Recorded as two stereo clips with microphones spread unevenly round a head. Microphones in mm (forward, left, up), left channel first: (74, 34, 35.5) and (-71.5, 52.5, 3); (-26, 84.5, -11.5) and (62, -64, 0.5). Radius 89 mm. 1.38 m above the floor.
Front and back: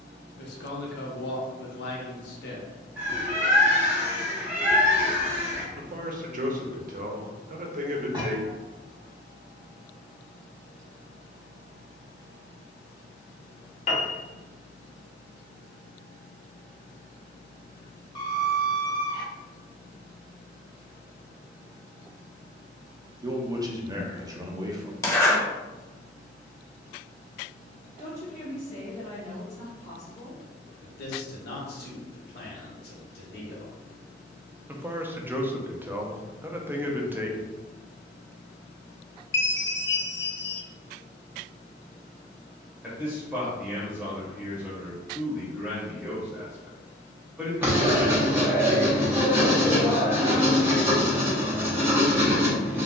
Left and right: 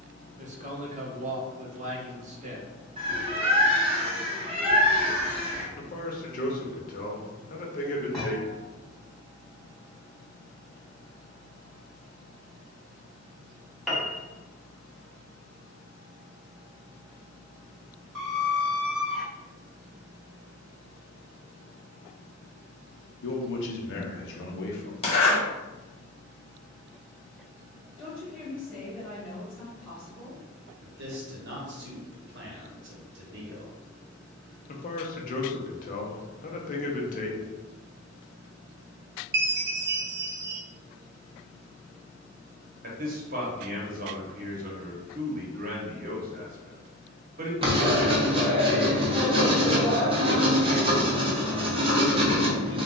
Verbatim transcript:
Raskolnikov walked with lagging step. The forester Joseph could tell, not a thing of it taken. The old witch's mare has run away from him. Don't you hear me say that I know it's not possible? This did not suit the plans of Tenico. The forester Joseph could tell, not a thing of it taken. At this spot, the Amazon appears under a truly grandiose aspect. But it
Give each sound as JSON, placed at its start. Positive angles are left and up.
{"t": 0.4, "sound": "a man speaking", "azimuth_deg": -10, "distance_m": 0.9}
{"t": 3.0, "sound": "a bird", "azimuth_deg": -95, "distance_m": 0.9}
{"t": 5.8, "sound": "a man speaking", "azimuth_deg": 165, "distance_m": 0.6}
{"t": 8.1, "sound": "a thud", "azimuth_deg": -140, "distance_m": 1.1}
{"t": 13.9, "sound": "a piano", "azimuth_deg": 30, "distance_m": 0.7}
{"t": 18.1, "sound": "a squeak", "azimuth_deg": 30, "distance_m": 1.1}
{"t": 23.2, "sound": "a man speaking", "azimuth_deg": 110, "distance_m": 0.6}
{"t": 25.0, "sound": "a zipper", "azimuth_deg": 65, "distance_m": 1.0}
{"t": 28.0, "sound": "a woman speaking", "azimuth_deg": 35, "distance_m": 1.3}
{"t": 30.8, "sound": "a man speaking", "azimuth_deg": -40, "distance_m": 1.1}
{"t": 34.7, "sound": "a man speaking", "azimuth_deg": 115, "distance_m": 0.5}
{"t": 39.3, "sound": "a chime", "azimuth_deg": -30, "distance_m": 0.5}
{"t": 42.8, "sound": "a man speaking", "azimuth_deg": -105, "distance_m": 0.8}
{"t": 47.6, "sound": "writing", "azimuth_deg": -100, "distance_m": 0.6}